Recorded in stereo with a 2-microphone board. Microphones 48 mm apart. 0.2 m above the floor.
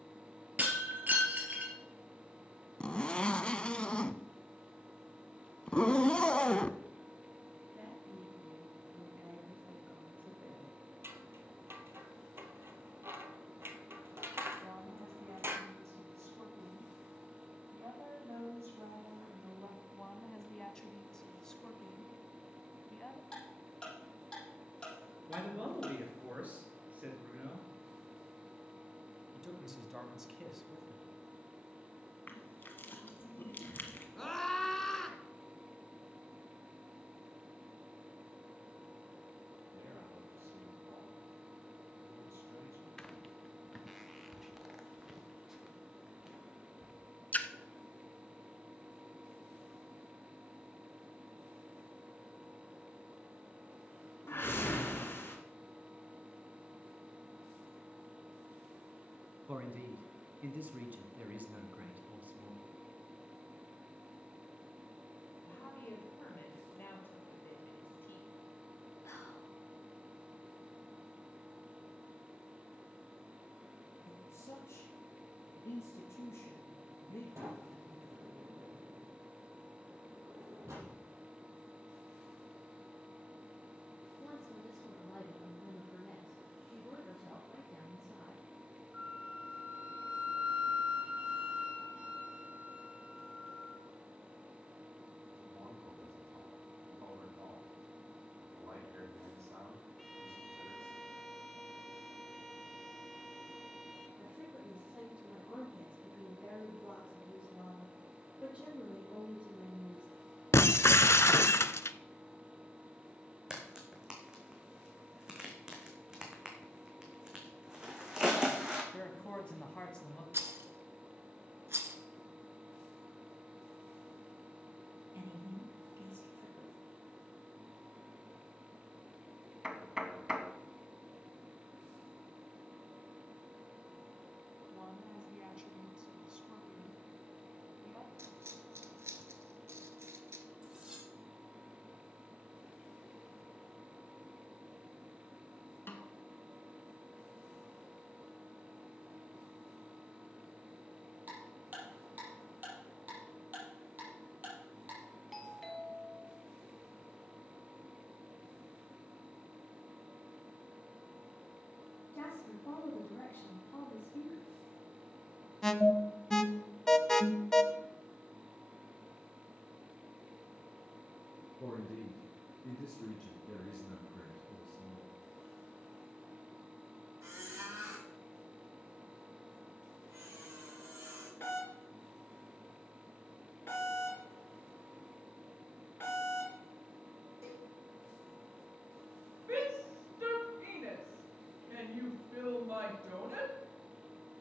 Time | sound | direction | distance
0.6 | breaking glass | 35° right (ahead or behind) | 3 m
2.8 | a zipper | 20° left (ahead or behind) | 0.5 m
7.8 | a woman speaking | 35° right (ahead or behind) | 3.5 m
11.0 | scissors | 60° right (ahead or behind) | 1.2 m
14.6 | a woman speaking | 75° right (ahead or behind) | 8.5 m
19.9 | a woman speaking | 10° left (ahead or behind) | 1.0 m
23.3 | ticking | 15° left (ahead or behind) | 6.5 m
25.3 | a man speaking | 35° right (ahead or behind) | 3.5 m
29.3 | a man speaking | 10° right (ahead or behind) | 1.6 m
32.3 | crushing | 45° left (ahead or behind) | 1.4 m
34.1 | a scream | 10° left (ahead or behind) | 1.9 m
39.7 | a man speaking | 70° right (ahead or behind) | 6 m
43.0 | footsteps | 10° left (ahead or behind) | 0.6 m
47.3 | a splash | 35° left (ahead or behind) | 0.9 m
54.3 | a whoosh | 55° left (ahead or behind) | 2 m
59.5 | a man speaking | 40° right (ahead or behind) | 1.6 m
65.5 | a woman speaking | 45° left (ahead or behind) | 5 m
69.0 | whispering | 70° left (ahead or behind) | 4 m
74.0 | a man speaking | 65° left (ahead or behind) | 3.5 m
77.3 | a sliding door | 80° right | 5.5 m
84.2 | a woman speaking | centre (ahead or behind) | 3 m
88.9 | a flute | 25° right (ahead or behind) | 1.2 m
95.3 | a man speaking | 75° right (ahead or behind) | 8.5 m
100.0 | a violin | 5° left (ahead or behind) | 1.6 m
104.2 | a woman speaking | 25° right (ahead or behind) | 5 m
110.5 | breaking glass | 70° left (ahead or behind) | 0.5 m
113.5 | a crack | 15° right (ahead or behind) | 2.5 m
118.9 | a man speaking | 20° left (ahead or behind) | 1.3 m
120.3 | a rattle | 60° right (ahead or behind) | 1.4 m
125.1 | a woman speaking | 65° right (ahead or behind) | 5 m
129.6 | knocking | 20° right (ahead or behind) | 1.2 m
134.7 | a woman speaking | 20° right (ahead or behind) | 1.9 m
138.2 | a dropped coin | 65° right (ahead or behind) | 1.2 m
140.6 | cutlery clinking | 20° right (ahead or behind) | 3.5 m
145.9 | a snare drum | 50° left (ahead or behind) | 1.4 m
151.3 | ticking | 45° right (ahead or behind) | 5 m
155.3 | a doorbell | 5° right (ahead or behind) | 2 m
162.1 | a woman speaking | 40° left (ahead or behind) | 1.9 m
165.6 | an alarm | 10° left (ahead or behind) | 0.8 m
171.6 | a man speaking | 15° left (ahead or behind) | 2.5 m
177.2 | a squeak | 75° right (ahead or behind) | 8 m
181.4 | a doorbell | 55° left (ahead or behind) | 3 m
187.4 | a cowbell | 75° right (ahead or behind) | 8 m
189.5 | a shout | 65° right (ahead or behind) | 4 m